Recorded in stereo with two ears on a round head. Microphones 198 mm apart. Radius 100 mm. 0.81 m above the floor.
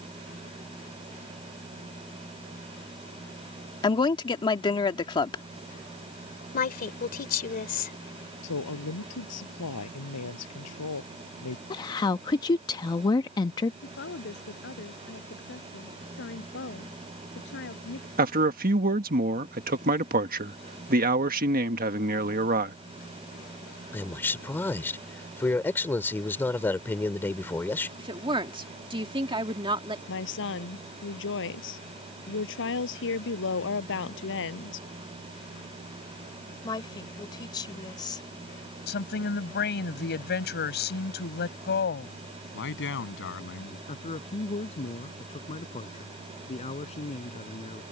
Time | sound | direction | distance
3.8 | a woman speaking | 20° left (ahead or behind) | ?
6.5 | a woman speaking | 40° left (ahead or behind) | ?
8.4 | a woman speaking | 85° left | ?
11.7 | a woman speaking | 20° left (ahead or behind) | ?
13.8 | a woman speaking | 50° left (ahead or behind) | ?
18.2 | a man speaking | 40° right (ahead or behind) | ?
23.9 | a man speaking | 10° left (ahead or behind) | ?
28.0 | a woman speaking | 25° right (ahead or behind) | ?
30.1 | a woman speaking | 60° left (ahead or behind) | ?
36.6 | a woman speaking | 20° left (ahead or behind) | ?
38.9 | a woman speaking | 50° left (ahead or behind) | ?
42.5 | a man speaking | 60° left (ahead or behind) | ?
43.9 | a man speaking | 30° left (ahead or behind) | ?